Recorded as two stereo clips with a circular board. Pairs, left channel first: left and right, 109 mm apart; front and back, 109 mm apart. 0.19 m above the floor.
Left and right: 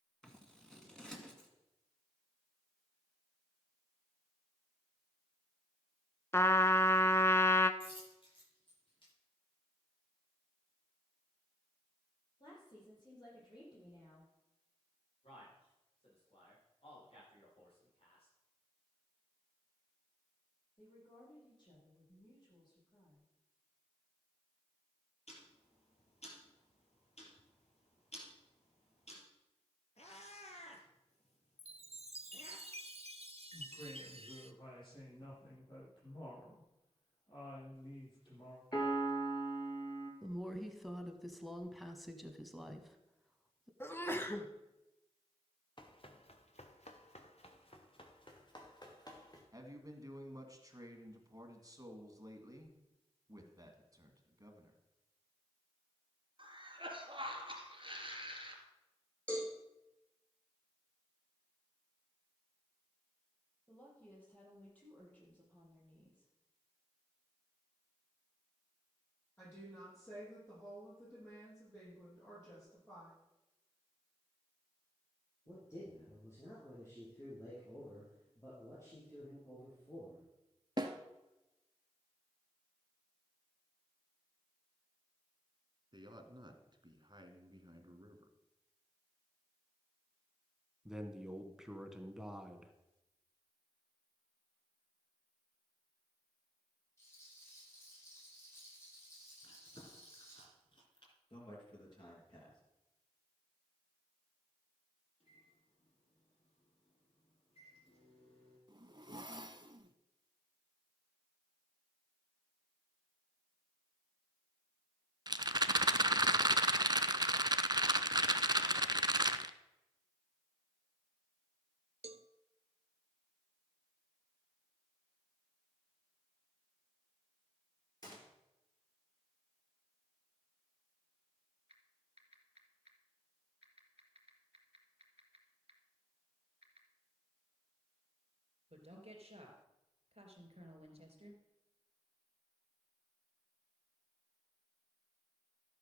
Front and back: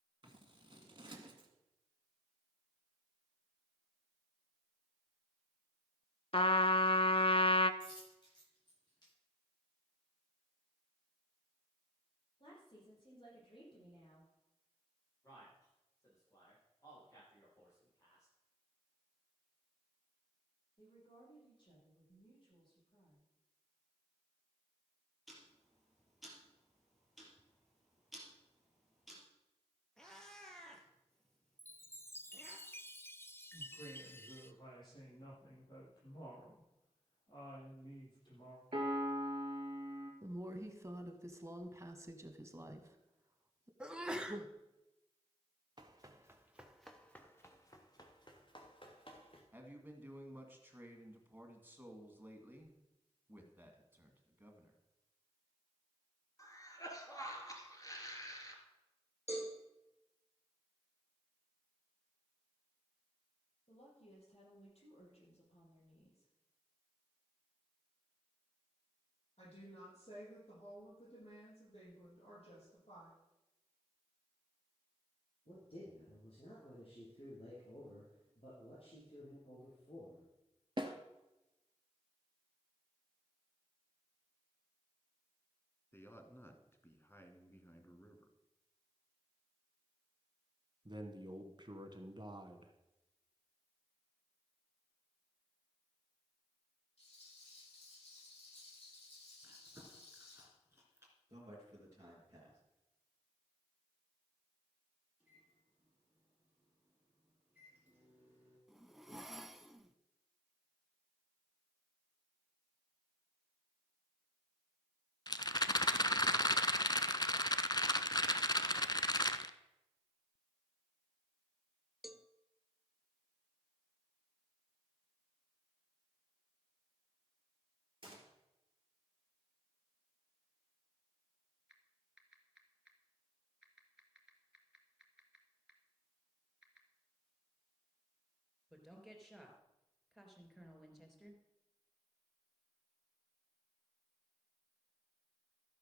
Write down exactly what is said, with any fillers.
Last season seems like a dream to me now. Right, said the squire. I'll look after your horse and cask. They regarded each other with mutual surprise. Pray observe I say nothing about tomorrow. I leave tomorrow. The more he thought of this long passage of his life, Have you been doing much trade in departed souls lately? With that, he turned to the governor. The luckiest had only two urchins upon their knees. I do not say that the whole of the demands of England are justified. What did matter was not whether she threw Lake over, but what she threw him over for. They ought not to be hiding behind a river. Then the old Puritan died. So much for the time past. But don't get shot, cautioned Colonel Winchester.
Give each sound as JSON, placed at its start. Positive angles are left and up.
{"t": 0.2, "sound": "scissors", "azimuth_deg": 170, "distance_m": 2.0}
{"t": 6.3, "sound": "a trumpet", "azimuth_deg": 25, "distance_m": 0.6}
{"t": 7.8, "sound": "a dropped coin", "azimuth_deg": 50, "distance_m": 8.5}
{"t": 12.4, "sound": "a woman speaking", "azimuth_deg": 40, "distance_m": 7.5}
{"t": 15.2, "sound": "a man speaking", "azimuth_deg": 60, "distance_m": 8.0}
{"t": 20.8, "sound": "a woman speaking", "azimuth_deg": 45, "distance_m": 8.5}
{"t": 25.3, "sound": "ticking", "azimuth_deg": 90, "distance_m": 3.5}
{"t": 30.0, "sound": "a cat meowing", "azimuth_deg": 85, "distance_m": 1.9}
{"t": 31.6, "sound": "a chime", "azimuth_deg": -70, "distance_m": 0.7}
{"t": 33.5, "sound": "a woman speaking", "azimuth_deg": 45, "distance_m": 7.5}
{"t": 38.7, "sound": "a piano", "azimuth_deg": 140, "distance_m": 2.5}
{"t": 40.2, "sound": "a woman speaking", "azimuth_deg": 180, "distance_m": 1.0}
{"t": 43.8, "sound": "a sneeze", "azimuth_deg": 110, "distance_m": 1.0}
{"t": 45.8, "sound": "running footsteps", "azimuth_deg": 135, "distance_m": 1.8}
{"t": 49.5, "sound": "a man speaking", "azimuth_deg": -120, "distance_m": 2.0}
{"t": 56.4, "sound": "a cough", "azimuth_deg": -55, "distance_m": 3.0}
{"t": 59.3, "sound": "a cowbell", "azimuth_deg": 10, "distance_m": 4.5}
{"t": 63.7, "sound": "a woman speaking", "azimuth_deg": 15, "distance_m": 5.5}
{"t": 69.4, "sound": "a woman speaking", "azimuth_deg": 20, "distance_m": 8.0}
{"t": 75.5, "sound": "a man speaking", "azimuth_deg": 25, "distance_m": 4.5}
{"t": 80.8, "sound": "a snare drum", "azimuth_deg": -135, "distance_m": 1.5}
{"t": 85.9, "sound": "a man speaking", "azimuth_deg": -60, "distance_m": 1.6}
{"t": 90.8, "sound": "a man speaking", "azimuth_deg": -175, "distance_m": 1.3}
{"t": 97.0, "sound": "a rattle", "azimuth_deg": 25, "distance_m": 7.5}
{"t": 99.4, "sound": "chewing", "azimuth_deg": 115, "distance_m": 3.0}
{"t": 101.3, "sound": "a man speaking", "azimuth_deg": 130, "distance_m": 4.0}
{"t": 105.2, "sound": "a microwave", "azimuth_deg": 105, "distance_m": 4.5}
{"t": 108.7, "sound": "a zipper", "azimuth_deg": -95, "distance_m": 0.6}
{"t": 115.3, "sound": "a rattle", "azimuth_deg": -45, "distance_m": 0.6}
{"t": 122.0, "sound": "a cowbell", "azimuth_deg": -90, "distance_m": 0.6}
{"t": 128.0, "sound": "a gunshot", "azimuth_deg": 140, "distance_m": 3.5}
{"t": 131.7, "sound": "typing on a keyboard", "azimuth_deg": -95, "distance_m": 2.0}
{"t": 138.7, "sound": "a woman speaking", "azimuth_deg": -90, "distance_m": 3.0}